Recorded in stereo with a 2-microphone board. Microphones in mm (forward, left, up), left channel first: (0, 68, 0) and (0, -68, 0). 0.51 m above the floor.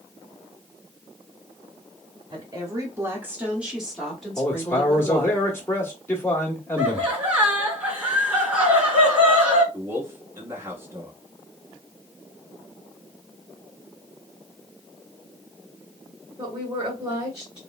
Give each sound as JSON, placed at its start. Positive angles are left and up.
{"t": 2.3, "sound": "a woman speaking", "side_deg": -35, "distance_m": 1.3}
{"t": 4.4, "sound": "a man speaking", "side_deg": 15, "distance_m": 0.8}
{"t": 6.8, "sound": "laughter", "side_deg": -10, "distance_m": 1.7}
{"t": 9.7, "sound": "a man speaking", "side_deg": -15, "distance_m": 0.9}
{"t": 16.4, "sound": "a woman speaking", "side_deg": -5, "distance_m": 1.9}